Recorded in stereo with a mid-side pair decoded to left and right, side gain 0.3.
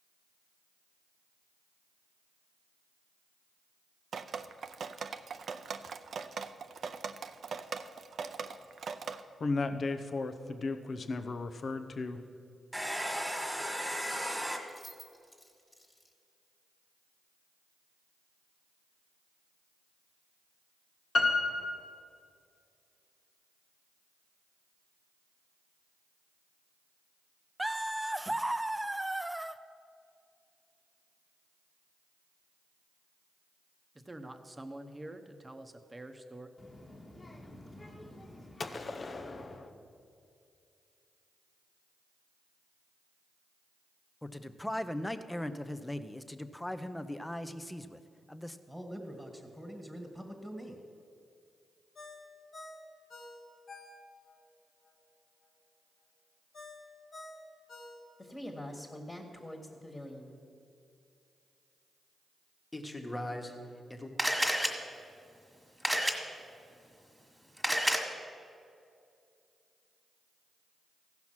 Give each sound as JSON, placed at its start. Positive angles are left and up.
{"t": 4.1, "sound": "dripping", "azimuth_deg": -65, "distance_m": 0.5}
{"t": 9.4, "sound": "a man speaking", "azimuth_deg": 60, "distance_m": 0.7}
{"t": 12.7, "sound": "a hair dryer", "azimuth_deg": 0, "distance_m": 1.8}
{"t": 14.7, "sound": "keys jangling", "azimuth_deg": 15, "distance_m": 1.8}
{"t": 21.1, "sound": "a piano", "azimuth_deg": 70, "distance_m": 1.6}
{"t": 27.6, "sound": "laughter", "azimuth_deg": -10, "distance_m": 0.6}
{"t": 34.0, "sound": "a man speaking", "azimuth_deg": -20, "distance_m": 0.9}
{"t": 36.6, "sound": "a child speaking", "azimuth_deg": 25, "distance_m": 1.5}
{"t": 38.6, "sound": "a gunshot", "azimuth_deg": 50, "distance_m": 0.7}
{"t": 44.2, "sound": "a man speaking", "azimuth_deg": 15, "distance_m": 0.7}
{"t": 48.7, "sound": "a man speaking", "azimuth_deg": 5, "distance_m": 2.0}
{"t": 52.0, "sound": "a ringtone", "azimuth_deg": 65, "distance_m": 1.9}
{"t": 58.2, "sound": "a woman speaking", "azimuth_deg": 25, "distance_m": 1.6}
{"t": 62.7, "sound": "a man speaking", "azimuth_deg": 25, "distance_m": 1.5}
{"t": 64.2, "sound": "a camera shutter", "azimuth_deg": -5, "distance_m": 1.7}